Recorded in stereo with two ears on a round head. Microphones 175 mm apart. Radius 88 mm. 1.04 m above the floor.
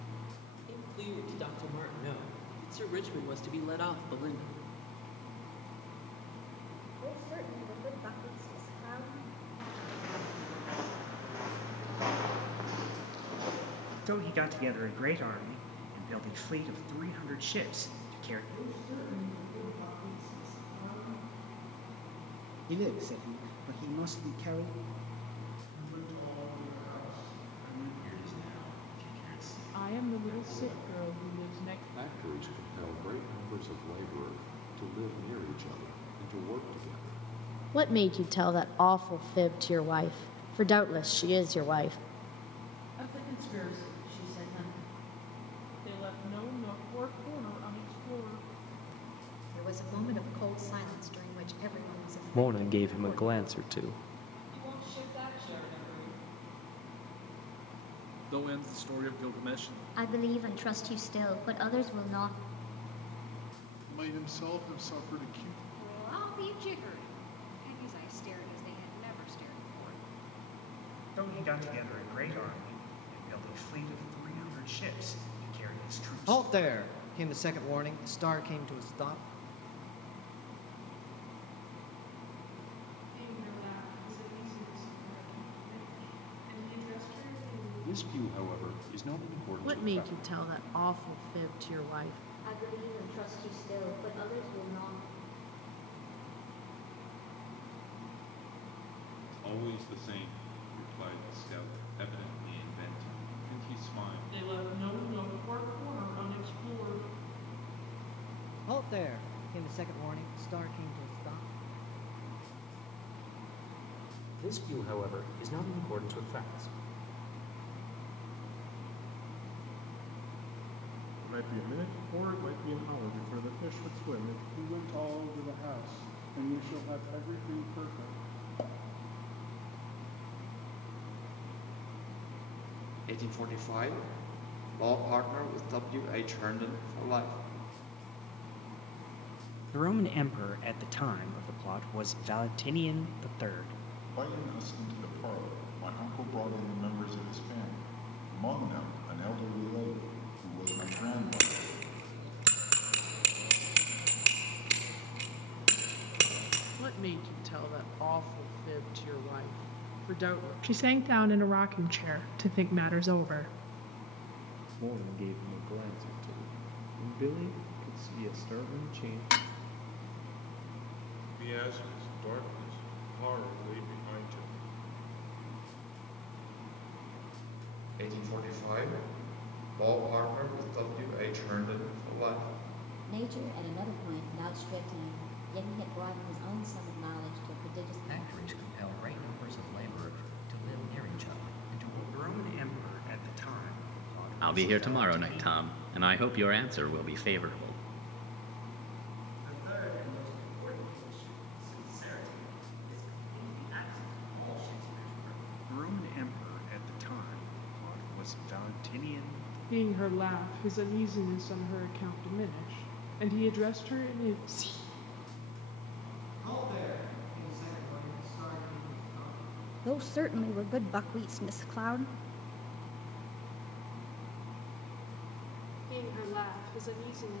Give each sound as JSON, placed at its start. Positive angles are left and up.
{"t": 0.7, "sound": "a man speaking", "side_deg": 30, "distance_m": 5.5}
{"t": 7.0, "sound": "a woman speaking", "side_deg": -15, "distance_m": 4.5}
{"t": 9.6, "sound": "footsteps", "side_deg": 0, "distance_m": 9.0}
{"t": 14.1, "sound": "a man speaking", "side_deg": -65, "distance_m": 1.8}
{"t": 18.5, "sound": "a woman speaking", "side_deg": -35, "distance_m": 10.0}
{"t": 22.7, "sound": "a man speaking", "side_deg": -55, "distance_m": 1.6}
{"t": 25.7, "sound": "a man speaking", "side_deg": -80, "distance_m": 6.5}
{"t": 28.0, "sound": "a man speaking", "side_deg": 0, "distance_m": 8.5}
{"t": 29.7, "sound": "a woman speaking", "side_deg": 45, "distance_m": 1.2}
{"t": 31.9, "sound": "a man speaking", "side_deg": -25, "distance_m": 2.5}
{"t": 37.7, "sound": "a woman speaking", "side_deg": 25, "distance_m": 0.6}
{"t": 43.0, "sound": "a woman speaking", "side_deg": -10, "distance_m": 5.0}
{"t": 45.9, "sound": "a woman speaking", "side_deg": 25, "distance_m": 1.6}
{"t": 49.5, "sound": "a woman speaking", "side_deg": 75, "distance_m": 4.0}
{"t": 52.3, "sound": "a man speaking", "side_deg": 20, "distance_m": 0.7}
{"t": 54.5, "sound": "a man speaking", "side_deg": -25, "distance_m": 7.0}
{"t": 58.3, "sound": "a man speaking", "side_deg": -70, "distance_m": 1.3}
{"t": 60.0, "sound": "a woman speaking", "side_deg": 70, "distance_m": 1.8}
{"t": 63.9, "sound": "a man speaking", "side_deg": 75, "distance_m": 2.5}
{"t": 65.8, "sound": "a woman speaking", "side_deg": 75, "distance_m": 3.5}
{"t": 71.2, "sound": "a man speaking", "side_deg": 85, "distance_m": 4.5}
{"t": 76.3, "sound": "a man speaking", "side_deg": 45, "distance_m": 1.1}
{"t": 83.1, "sound": "a woman speaking", "side_deg": -45, "distance_m": 8.0}
{"t": 87.8, "sound": "a man speaking", "side_deg": 40, "distance_m": 2.5}
{"t": 89.6, "sound": "a woman speaking", "side_deg": -75, "distance_m": 0.5}
{"t": 92.4, "sound": "a woman speaking", "side_deg": 45, "distance_m": 3.5}
{"t": 99.2, "sound": "a man speaking", "side_deg": 85, "distance_m": 1.9}
{"t": 104.3, "sound": "a woman speaking", "side_deg": -30, "distance_m": 7.5}
{"t": 108.7, "sound": "a man speaking", "side_deg": 45, "distance_m": 0.6}
{"t": 114.4, "sound": "a man speaking", "side_deg": 15, "distance_m": 3.0}
{"t": 121.2, "sound": "a man speaking", "side_deg": -65, "distance_m": 1.7}
{"t": 124.5, "sound": "a man speaking", "side_deg": -30, "distance_m": 1.7}
{"t": 128.6, "sound": "a pop", "side_deg": 40, "distance_m": 1.5}
{"t": 133.1, "sound": "a man speaking", "side_deg": 50, "distance_m": 3.0}
{"t": 139.7, "sound": "a man speaking", "side_deg": 30, "distance_m": 0.9}
{"t": 144.2, "sound": "a man speaking", "side_deg": 30, "distance_m": 5.0}
{"t": 150.7, "sound": "a bicycle bell", "side_deg": -55, "distance_m": 2.0}
{"t": 156.8, "sound": "a woman speaking", "side_deg": 60, "distance_m": 1.3}
{"t": 160.6, "sound": "a woman speaking", "side_deg": -60, "distance_m": 0.7}
{"t": 164.8, "sound": "a man speaking", "side_deg": -40, "distance_m": 1.2}
{"t": 169.3, "sound": "dishes clattering", "side_deg": 55, "distance_m": 0.6}
{"t": 171.3, "sound": "a man speaking", "side_deg": 55, "distance_m": 5.0}
{"t": 178.0, "sound": "a man speaking", "side_deg": -60, "distance_m": 4.5}
{"t": 183.1, "sound": "a woman speaking", "side_deg": -25, "distance_m": 1.8}
{"t": 188.1, "sound": "a man speaking", "side_deg": 65, "distance_m": 4.5}
{"t": 192.1, "sound": "a man speaking", "side_deg": 60, "distance_m": 4.5}
{"t": 194.4, "sound": "a man speaking", "side_deg": -55, "distance_m": 0.9}
{"t": 199.4, "sound": "a man speaking", "side_deg": -85, "distance_m": 7.0}
{"t": 205.7, "sound": "a man speaking", "side_deg": 60, "distance_m": 1.9}
{"t": 209.7, "sound": "a woman speaking", "side_deg": 65, "distance_m": 1.1}
{"t": 214.5, "sound": "whispering", "side_deg": 85, "distance_m": 4.0}
{"t": 216.4, "sound": "a man speaking", "side_deg": -90, "distance_m": 9.5}
{"t": 219.8, "sound": "a woman speaking", "side_deg": 0, "distance_m": 0.8}
{"t": 225.9, "sound": "a woman speaking", "side_deg": 25, "distance_m": 4.0}